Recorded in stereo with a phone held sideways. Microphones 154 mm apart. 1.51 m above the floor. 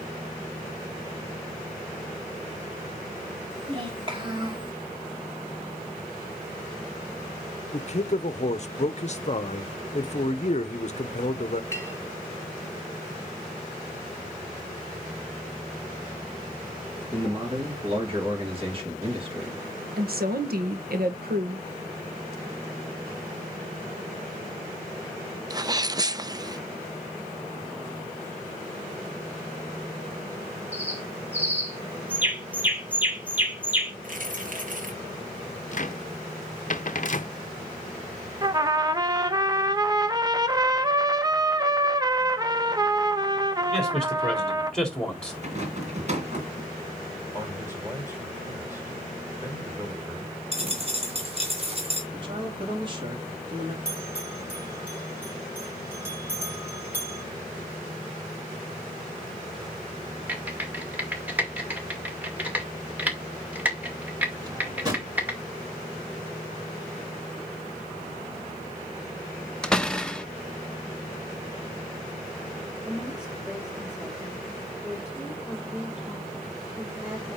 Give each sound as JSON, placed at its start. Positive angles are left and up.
{"t": 3.5, "sound": "a child speaking", "side_deg": -35, "distance_m": 4.0}
{"t": 7.7, "sound": "a man speaking", "side_deg": 45, "distance_m": 0.8}
{"t": 11.7, "sound": "a clink", "side_deg": 20, "distance_m": 1.2}
{"t": 17.1, "sound": "a man speaking", "side_deg": -35, "distance_m": 2.5}
{"t": 20.0, "sound": "a woman speaking", "side_deg": -75, "distance_m": 1.4}
{"t": 25.5, "sound": "a sneeze", "side_deg": -25, "distance_m": 0.6}
{"t": 30.7, "sound": "a bird", "side_deg": -10, "distance_m": 2.5}
{"t": 34.0, "sound": "keys jangling", "side_deg": -60, "distance_m": 1.6}
{"t": 35.7, "sound": "a cupboard door", "side_deg": 55, "distance_m": 0.6}
{"t": 38.4, "sound": "a trumpet", "side_deg": -25, "distance_m": 0.7}
{"t": 43.7, "sound": "a man speaking", "side_deg": 5, "distance_m": 3.5}
{"t": 45.4, "sound": "a rattle", "side_deg": -50, "distance_m": 2.5}
{"t": 47.3, "sound": "a man speaking", "side_deg": -15, "distance_m": 3.5}
{"t": 50.5, "sound": "a dropped coin", "side_deg": -40, "distance_m": 3.5}
{"t": 52.1, "sound": "a man speaking", "side_deg": -35, "distance_m": 3.0}
{"t": 53.9, "sound": "a bell", "side_deg": -15, "distance_m": 3.5}
{"t": 60.3, "sound": "typing on a keyboard", "side_deg": -10, "distance_m": 2.0}
{"t": 64.4, "sound": "a drawer", "side_deg": -25, "distance_m": 4.5}
{"t": 69.6, "sound": "a door slam", "side_deg": 5, "distance_m": 0.8}
{"t": 72.8, "sound": "a woman speaking", "side_deg": -5, "distance_m": 3.5}